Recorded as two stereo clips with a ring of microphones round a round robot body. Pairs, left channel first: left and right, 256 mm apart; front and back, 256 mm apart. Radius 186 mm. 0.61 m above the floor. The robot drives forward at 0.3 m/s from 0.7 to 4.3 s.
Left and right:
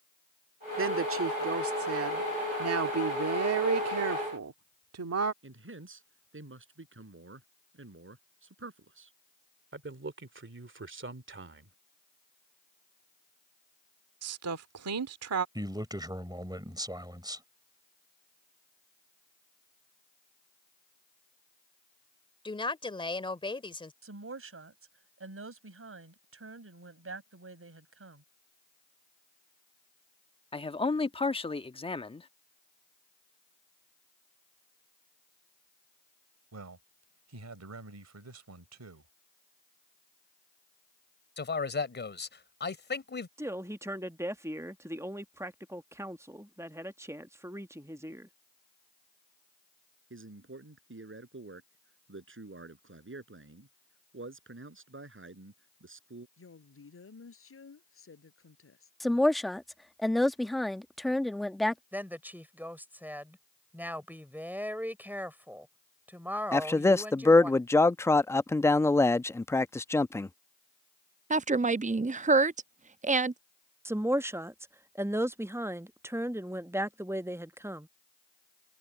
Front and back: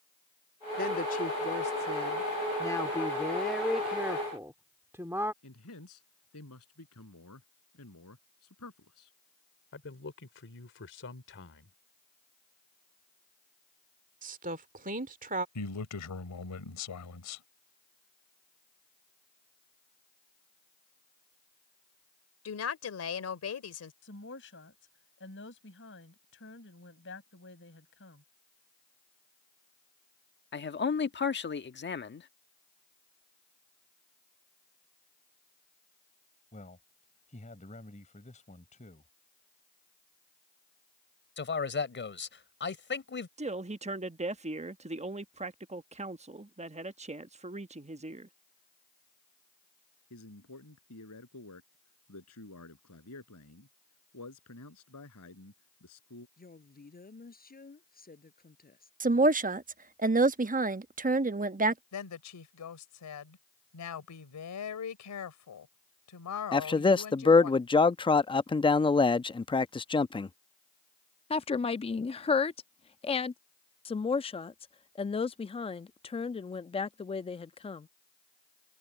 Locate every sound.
0.8 s a woman speaking: 60° right; by 5.3 s 100° right
5.4 s a man speaking: 50° right
9.7 s a man speaking: 50° right
14.2 s a woman speaking: 115° right
15.6 s a man speaking: 15° right
22.4 s a woman speaking: 20° left
24.0 s a woman speaking: 55° right
30.5 s a man speaking: 25° left
36.5 s a man speaking: 70° right
41.4 s a man speaking: 45° left
43.4 s a man speaking: 160° right
50.1 s a man speaking: 50° right
56.4 s a woman speaking: 55° left
59.0 s a woman speaking: straight behind
61.9 s a woman speaking: 5° right
66.5 s a man speaking: 25° left
71.3 s a woman speaking: 50° right
73.8 s a woman speaking: 25° right